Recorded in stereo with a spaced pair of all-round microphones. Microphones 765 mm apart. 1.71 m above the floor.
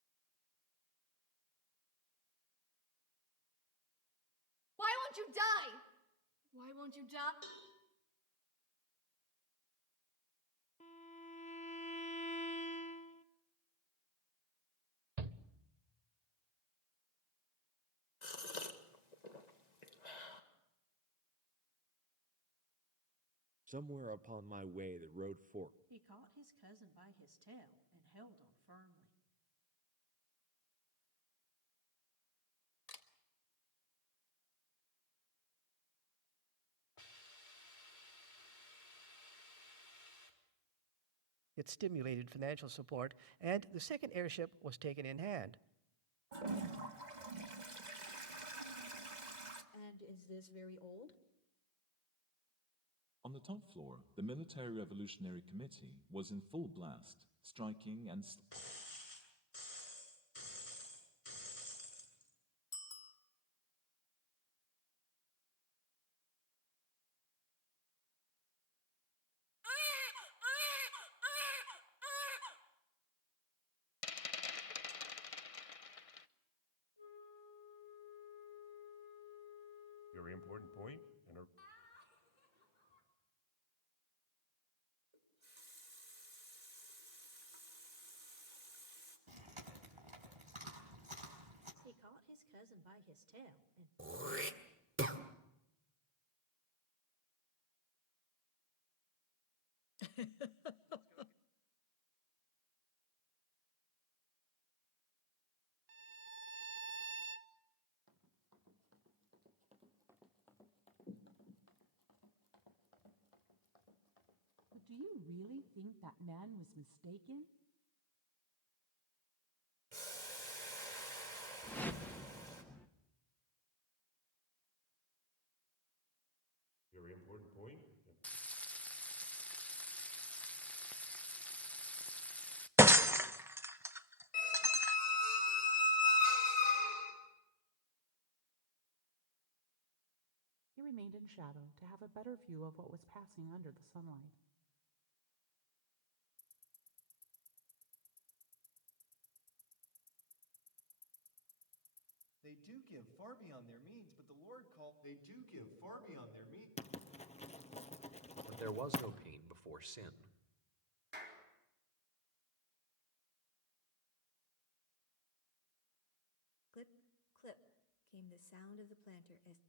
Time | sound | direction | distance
4.8 | a shout | 5° left (ahead or behind) | 2.5 m
7.4 | a cowbell | 45° left (ahead or behind) | 7 m
10.8 | a violin | 10° left (ahead or behind) | 1.0 m
15.2 | a shout | 55° right (ahead or behind) | 1.1 m
18.2 | a gasp | 60° left (ahead or behind) | 2 m
23.7 | a man speaking | 10° right (ahead or behind) | 0.5 m
25.9 | a woman speaking | 30° right (ahead or behind) | 2 m
32.9 | a camera shutter | 55° left (ahead or behind) | 1.7 m
37.0 | a hiss | 80° left | 4 m
41.6 | a man speaking | 55° right (ahead or behind) | 0.6 m
46.3 | a toilet flushing | 65° right (ahead or behind) | 2 m
49.7 | a woman speaking | 70° left (ahead or behind) | 1.9 m
53.2 | a man speaking | 5° right (ahead or behind) | 1.1 m
58.5 | breaking glass | 45° left (ahead or behind) | 8 m
62.7 | a bicycle bell | 65° left (ahead or behind) | 2 m
69.6 | a baby crying | centre (ahead or behind) | 1.8 m
74.0 | a rattle | 45° left (ahead or behind) | 1.0 m
77.0 | a flute | 35° left (ahead or behind) | 8 m
80.1 | a man speaking | 45° left (ahead or behind) | 1.2 m
81.6 | laughter | 75° left (ahead or behind) | 5.5 m
85.1 | a running tap | 45° right (ahead or behind) | 4.5 m
89.3 | chewing | 40° right (ahead or behind) | 5 m
91.8 | a woman speaking | 65° right (ahead or behind) | 1.4 m
94.0 | throat clearing | 15° right (ahead or behind) | 1.8 m
100.0 | a giggle | 55° left (ahead or behind) | 0.5 m
105.9 | a violin | 50° right (ahead or behind) | 1.0 m
108.1 | running footsteps | 25° right (ahead or behind) | 3 m
114.7 | a woman speaking | 30° right (ahead or behind) | 0.8 m
119.9 | boiling | 60° right (ahead or behind) | 4.5 m
121.6 | a whoosh | centre (ahead or behind) | 1.5 m
126.9 | a man speaking | 10° left (ahead or behind) | 6 m
128.2 | frying | centre (ahead or behind) | 0.8 m
132.8 | breaking glass | 5° right (ahead or behind) | 0.8 m
134.3 | a squeak | 60° left (ahead or behind) | 5.5 m
140.8 | a woman speaking | 70° right (ahead or behind) | 0.9 m
146.4 | ticking | 80° left | 3 m
152.4 | a man speaking | 45° left (ahead or behind) | 3 m
155.0 | a man speaking | 25° left (ahead or behind) | 5 m
156.8 | writing | 10° left (ahead or behind) | 0.9 m
158.5 | a man speaking | 60° right (ahead or behind) | 1.5 m
161.1 | a clap | 15° right (ahead or behind) | 4.5 m
166.7 | a woman speaking | 60° left (ahead or behind) | 1.8 m